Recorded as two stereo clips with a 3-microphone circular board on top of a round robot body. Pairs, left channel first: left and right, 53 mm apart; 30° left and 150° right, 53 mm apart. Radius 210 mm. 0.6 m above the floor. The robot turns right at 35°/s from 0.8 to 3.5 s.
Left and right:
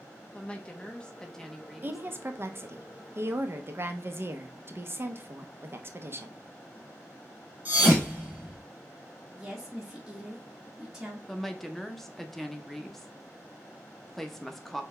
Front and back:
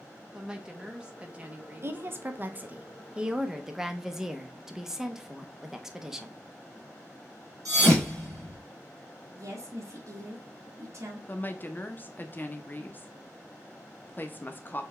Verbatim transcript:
But my dinner is at Danny Reed's. In his perplexity, he ordered the Grand Vizier to be sent for with expedition. Yes, Missy Edith, you tell. But my dinner's at Danny Reed's. Place must cop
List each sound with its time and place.
0.3 s a woman speaking: 140° left, 1.1 m; by 2.0 s 175° right, 1.1 m
1.8 s a woman speaking: 130° right, 0.9 m; by 6.4 s 70° right, 0.9 m
7.7 s a thud: 155° right, 1.6 m
9.3 s a woman speaking: 170° right, 1.6 m
11.3 s a woman speaking: 5° left, 0.9 m